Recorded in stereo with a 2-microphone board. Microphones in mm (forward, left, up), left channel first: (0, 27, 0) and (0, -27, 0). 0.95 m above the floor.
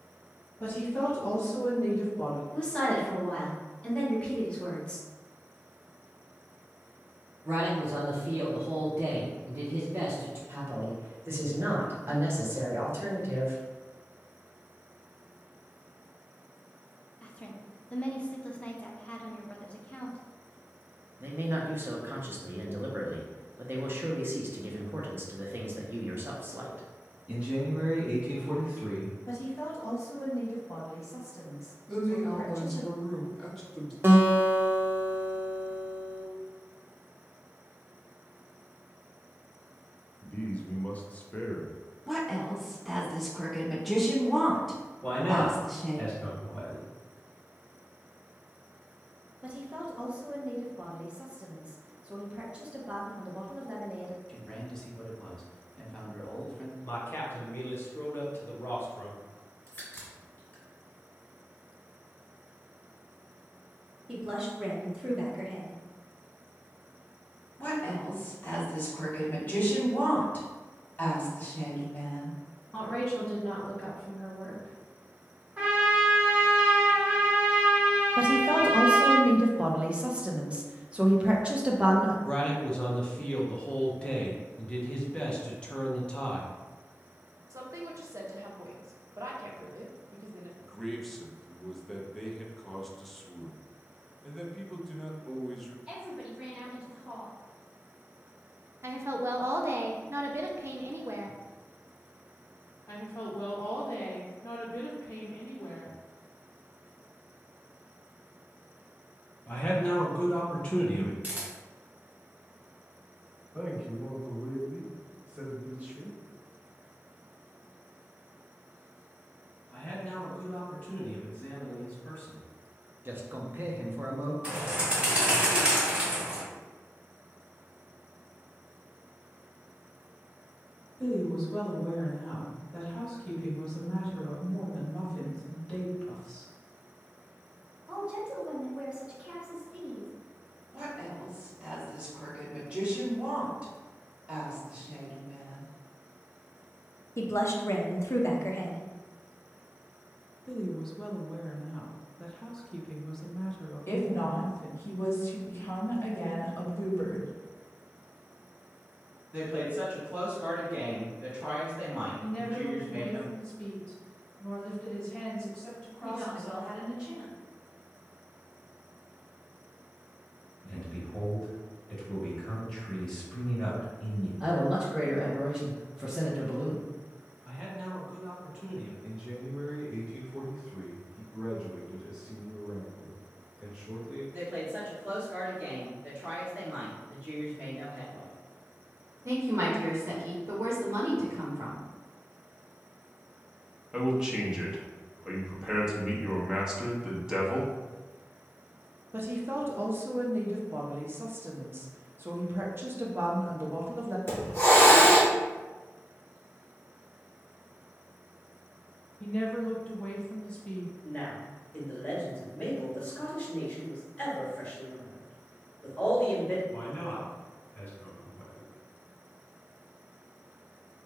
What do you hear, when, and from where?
0.6 s a woman speaking: 30° left (ahead or behind), 1.7 m; by 2.4 s 40° left (ahead or behind), 1.0 m
2.5 s a woman speaking: 20° left (ahead or behind), 1.2 m
7.5 s a man speaking: 40° right (ahead or behind), 0.8 m
10.5 s a woman speaking: 50° right (ahead or behind), 1.0 m
17.2 s a woman speaking: 25° left (ahead or behind), 0.6 m
21.2 s a man speaking: 45° right (ahead or behind), 0.8 m
27.3 s a man speaking: 30° right (ahead or behind), 1.9 m
29.3 s a woman speaking: 65° left (ahead or behind), 1.0 m
31.9 s a woman speaking: 5° left (ahead or behind), 1.2 m
34.0 s a guitar: 40° right (ahead or behind), 0.6 m
40.2 s a man speaking: 30° left (ahead or behind), 0.5 m
42.1 s a woman speaking: centre (ahead or behind), 1.5 m
45.0 s a man speaking: 20° left (ahead or behind), 1.6 m
49.4 s a woman speaking: 25° right (ahead or behind), 0.8 m
54.3 s a man speaking: 10° left (ahead or behind), 0.9 m
56.8 s a man speaking: 45° left (ahead or behind), 0.9 m
59.7 s a crack: 35° left (ahead or behind), 1.6 m
64.1 s a woman speaking: 10° right (ahead or behind), 1.2 m
67.6 s a woman speaking: 30° left (ahead or behind), 1.6 m
72.7 s a woman speaking: 15° left (ahead or behind), 0.9 m
75.6 s a trumpet: 20° right (ahead or behind), 0.8 m
78.2 s a woman speaking: 25° right (ahead or behind), 0.6 m
82.2 s a man speaking: 20° left (ahead or behind), 0.7 m
87.5 s a woman speaking: 75° right (ahead or behind), 0.7 m
90.6 s a man speaking: 5° left (ahead or behind), 0.6 m
95.9 s a woman speaking: 15° right (ahead or behind), 1.4 m
98.8 s a woman speaking: 55° right (ahead or behind), 0.5 m
102.9 s a woman speaking: 70° left (ahead or behind), 0.7 m
109.5 s a man speaking: 20° left (ahead or behind), 0.7 m
111.2 s a camera shutter: 35° right (ahead or behind), 1.7 m
113.5 s a man speaking: 30° right (ahead or behind), 1.6 m
119.7 s a man speaking: 30° left (ahead or behind), 1.9 m
123.0 s a man speaking: 40° right (ahead or behind), 0.7 m
124.4 s a bird: 25° right (ahead or behind), 1.3 m
131.0 s a woman speaking: 5° left (ahead or behind), 1.4 m
137.9 s a woman speaking: 20° right (ahead or behind), 1.1 m
140.7 s a woman speaking: 20° right (ahead or behind), 1.7 m
147.2 s a woman speaking: 60° left (ahead or behind), 0.6 m
150.4 s a woman speaking: 10° left (ahead or behind), 0.5 m
153.9 s a woman speaking: 50° left (ahead or behind), 1.0 m
159.3 s a woman speaking: 25° right (ahead or behind), 1.8 m
162.2 s a woman speaking: 20° left (ahead or behind), 1.5 m
166.0 s a woman speaking: 15° right (ahead or behind), 1.2 m
170.6 s a man speaking: 10° left (ahead or behind), 1.3 m
174.4 s a man speaking: 15° right (ahead or behind), 0.7 m
177.4 s a man speaking: 15° right (ahead or behind), 1.5 m
179.0 s a man speaking: 15° right (ahead or behind), 0.7 m
184.3 s a woman speaking: 25° right (ahead or behind), 1.3 m
189.2 s a woman speaking: 60° right (ahead or behind), 0.9 m
193.9 s a man speaking: 15° right (ahead or behind), 1.0 m
199.1 s a woman speaking: 45° right (ahead or behind), 0.7 m
204.3 s a hiss: 40° left (ahead or behind), 1.1 m
209.2 s a woman speaking: 20° left (ahead or behind), 0.5 m
211.0 s a man speaking: 25° left (ahead or behind), 1.4 m
216.7 s a man speaking: 35° left (ahead or behind), 1.6 m